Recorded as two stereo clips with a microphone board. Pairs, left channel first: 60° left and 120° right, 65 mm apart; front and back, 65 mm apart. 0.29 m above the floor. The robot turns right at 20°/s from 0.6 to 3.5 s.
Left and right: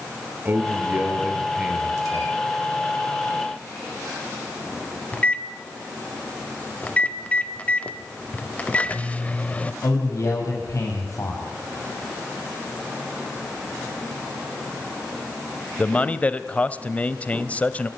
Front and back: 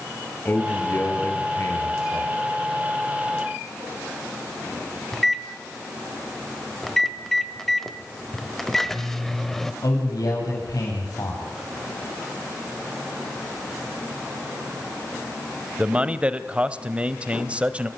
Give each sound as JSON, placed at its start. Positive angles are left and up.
{"t": 0.5, "sound": "a man speaking", "azimuth_deg": -60, "distance_m": 5.5}
{"t": 5.1, "sound": "a microwave", "azimuth_deg": 75, "distance_m": 1.1}
{"t": 9.8, "sound": "a man speaking", "azimuth_deg": 20, "distance_m": 9.5}
{"t": 15.8, "sound": "a man speaking", "azimuth_deg": 115, "distance_m": 1.2}